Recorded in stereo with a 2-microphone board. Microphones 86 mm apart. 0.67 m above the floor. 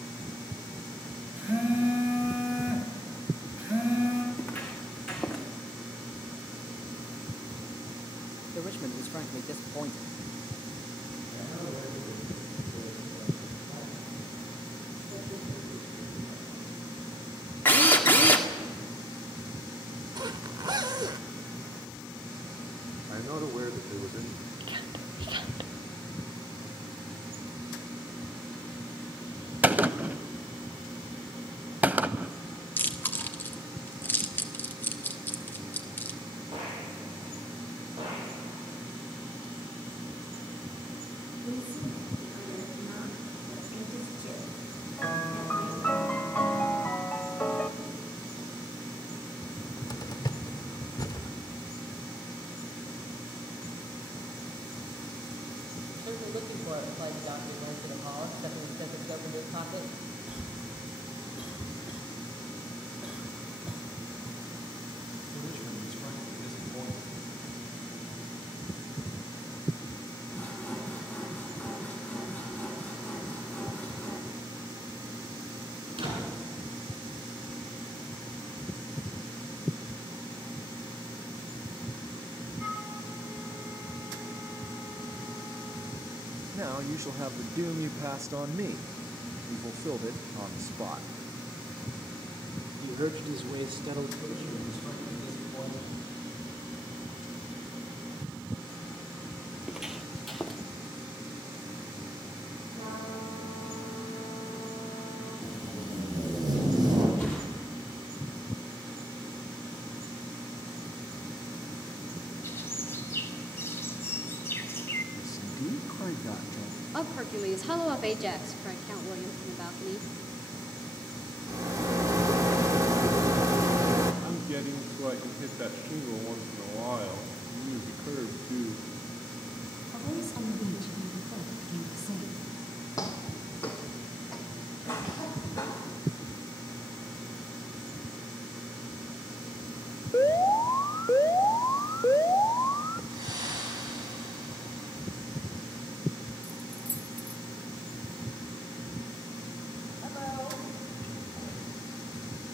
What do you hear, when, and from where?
1.4 s a phone buzzing: 20° right (ahead or behind), 4.5 m
4.3 s footsteps: 15° left (ahead or behind), 4 m; by 5.5 s centre (ahead or behind), 3 m
8.6 s a man speaking: 20° left (ahead or behind), 0.5 m
11.3 s a man speaking: 70° right (ahead or behind), 9.5 m
17.6 s a drill: 25° left (ahead or behind), 1.9 m
20.1 s a zipper: 50° right (ahead or behind), 0.6 m
23.1 s a man speaking: 45° right (ahead or behind), 1.4 m
24.6 s whispering: 65° right (ahead or behind), 1.1 m
29.6 s a gunshot: 20° right (ahead or behind), 0.6 m
32.8 s chewing: 25° left (ahead or behind), 1.2 m
36.5 s a gunshot: 90° right, 8 m
41.4 s a woman speaking: 20° right (ahead or behind), 6 m
45.0 s a piano: 15° left (ahead or behind), 1.4 m
49.4 s a cupboard door: 45° left (ahead or behind), 1.0 m
55.9 s a man speaking: 55° right (ahead or behind), 3 m
60.3 s a cough: 15° right (ahead or behind), 1.6 m
65.3 s a man speaking: 10° left (ahead or behind), 3.5 m
70.3 s sawing: 15° left (ahead or behind), 6 m
75.9 s a door slam: 75° right (ahead or behind), 7 m
82.6 s a flute: 15° right (ahead or behind), 4 m
86.5 s a man speaking: 35° right (ahead or behind), 0.5 m
92.8 s a man speaking: 65° right (ahead or behind), 1.3 m
94.2 s a man speaking: 5° right (ahead or behind), 6 m
99.5 s footsteps: 15° right (ahead or behind), 1.0 m; by 100.6 s 5° left (ahead or behind), 1.7 m
102.8 s a trumpet: 85° right, 7.5 m
105.4 s tape being pulled: 50° right (ahead or behind), 5 m
107.2 s a whoosh: 10° left (ahead or behind), 5 m
112.4 s a bird: 30° left (ahead or behind), 0.9 m
115.2 s a man speaking: 40° left (ahead or behind), 1.0 m
116.9 s a woman speaking: centre (ahead or behind), 1.4 m
121.5 s a rattle: 35° right (ahead or behind), 1.3 m
124.2 s a man speaking: 25° right (ahead or behind), 1.1 m
129.9 s a woman speaking: centre (ahead or behind), 4 m
133.0 s footsteps: 35° left (ahead or behind), 2.0 m; by 135.3 s 15° right (ahead or behind), 3 m
134.8 s a cough: 30° left (ahead or behind), 3 m
140.1 s an alarm: 35° left (ahead or behind), 0.5 m
143.1 s breathing: 50° right (ahead or behind), 5 m
146.4 s keys jangling: 20° left (ahead or behind), 0.6 m
150.0 s a man speaking: 20° left (ahead or behind), 5.5 m